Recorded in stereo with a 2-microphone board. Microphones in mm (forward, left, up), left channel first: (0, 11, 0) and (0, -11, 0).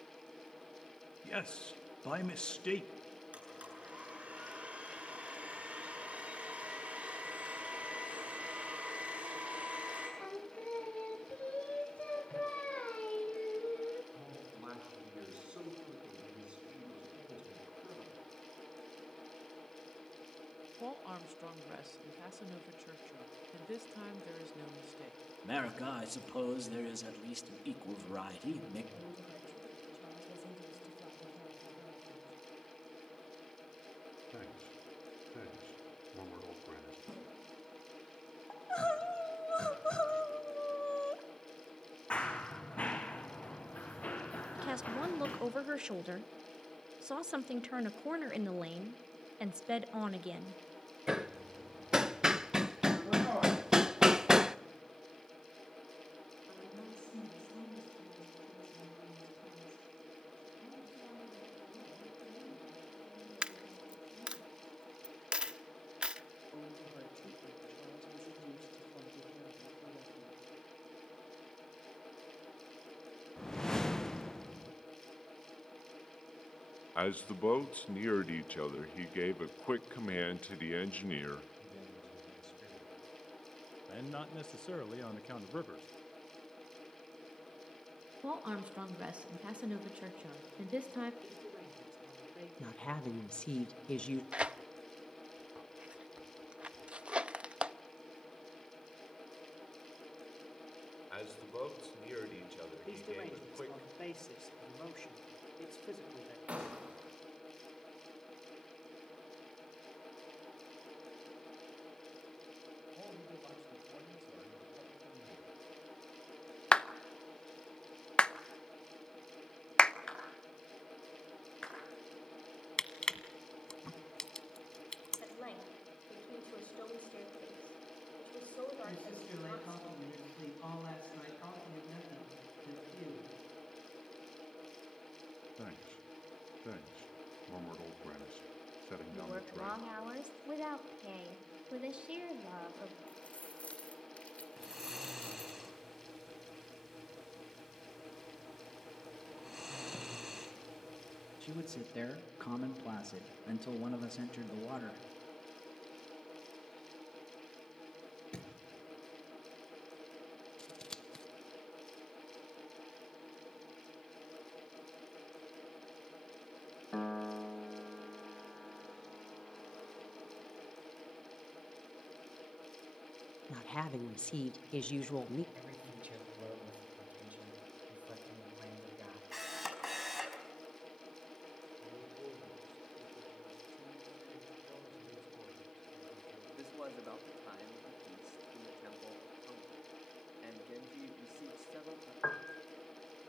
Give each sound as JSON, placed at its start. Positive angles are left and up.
{"t": 1.2, "sound": "a man speaking", "side_deg": 40, "distance_m": 1.3}
{"t": 3.3, "sound": "a blender", "side_deg": -90, "distance_m": 8.5}
{"t": 10.2, "sound": "singing", "side_deg": 55, "distance_m": 0.5}
{"t": 14.1, "sound": "a man speaking", "side_deg": -45, "distance_m": 9.5}
{"t": 20.8, "sound": "a woman speaking", "side_deg": -10, "distance_m": 1.1}
{"t": 25.4, "sound": "a man speaking", "side_deg": -5, "distance_m": 1.9}
{"t": 28.9, "sound": "a woman speaking", "side_deg": -15, "distance_m": 5.5}
{"t": 34.3, "sound": "a man speaking", "side_deg": 60, "distance_m": 3.0}
{"t": 37.1, "sound": "a snare drum", "side_deg": -20, "distance_m": 8.0}
{"t": 38.5, "sound": "crying", "side_deg": 45, "distance_m": 1.4}
{"t": 42.1, "sound": "running footsteps", "side_deg": 50, "distance_m": 2.5}
{"t": 44.5, "sound": "a woman speaking", "side_deg": -35, "distance_m": 0.9}
{"t": 51.1, "sound": "hammering", "side_deg": -25, "distance_m": 0.5}
{"t": 56.5, "sound": "a woman speaking", "side_deg": 40, "distance_m": 8.5}
{"t": 60.6, "sound": "a woman speaking", "side_deg": 15, "distance_m": 9.0}
{"t": 63.4, "sound": "a dropped coin", "side_deg": -45, "distance_m": 0.8}
{"t": 66.5, "sound": "a woman speaking", "side_deg": 35, "distance_m": 3.0}
{"t": 73.4, "sound": "a whoosh", "side_deg": 20, "distance_m": 0.5}
{"t": 77.0, "sound": "a man speaking", "side_deg": 80, "distance_m": 0.6}
{"t": 81.6, "sound": "a man speaking", "side_deg": 20, "distance_m": 5.5}
{"t": 83.9, "sound": "a man speaking", "side_deg": 30, "distance_m": 0.6}
{"t": 88.2, "sound": "a woman speaking", "side_deg": -65, "distance_m": 1.5}
{"t": 91.2, "sound": "a man speaking", "side_deg": -35, "distance_m": 2.5}
{"t": 92.6, "sound": "a woman speaking", "side_deg": 45, "distance_m": 0.9}
{"t": 94.3, "sound": "tearing paper", "side_deg": -55, "distance_m": 0.5}
{"t": 101.1, "sound": "a man speaking", "side_deg": 15, "distance_m": 3.0}
{"t": 102.9, "sound": "a man speaking", "side_deg": 25, "distance_m": 2.0}
{"t": 106.5, "sound": "breaking glass", "side_deg": -80, "distance_m": 8.0}
{"t": 113.0, "sound": "a man speaking", "side_deg": 0, "distance_m": 5.0}
{"t": 116.7, "sound": "a clap", "side_deg": 40, "distance_m": 0.7}
{"t": 120.1, "sound": "a clap", "side_deg": 30, "distance_m": 9.5}
{"t": 122.8, "sound": "crushing", "side_deg": 30, "distance_m": 1.4}
{"t": 125.2, "sound": "a woman speaking", "side_deg": 75, "distance_m": 5.0}
{"t": 128.8, "sound": "a man speaking", "side_deg": 80, "distance_m": 10.0}
{"t": 135.6, "sound": "a man speaking", "side_deg": 45, "distance_m": 1.3}
{"t": 139.1, "sound": "a woman speaking", "side_deg": -55, "distance_m": 2.5}
{"t": 143.1, "sound": "keys jangling", "side_deg": 85, "distance_m": 2.5}
{"t": 144.6, "sound": "snoring", "side_deg": -15, "distance_m": 3.5}
{"t": 151.4, "sound": "a man speaking", "side_deg": 30, "distance_m": 1.4}
{"t": 158.3, "sound": "a thud", "side_deg": 40, "distance_m": 4.0}
{"t": 160.6, "sound": "scissors", "side_deg": 25, "distance_m": 0.7}
{"t": 166.9, "sound": "a piano", "side_deg": 20, "distance_m": 1.1}
{"t": 173.5, "sound": "a woman speaking", "side_deg": 45, "distance_m": 0.6}
{"t": 175.5, "sound": "a man speaking", "side_deg": -80, "distance_m": 5.5}
{"t": 179.3, "sound": "a camera shutter", "side_deg": -5, "distance_m": 4.5}
{"t": 181.8, "sound": "a man speaking", "side_deg": -15, "distance_m": 4.0}
{"t": 186.6, "sound": "a man speaking", "side_deg": -25, "distance_m": 1.9}
{"t": 192.2, "sound": "a piano", "side_deg": 45, "distance_m": 0.5}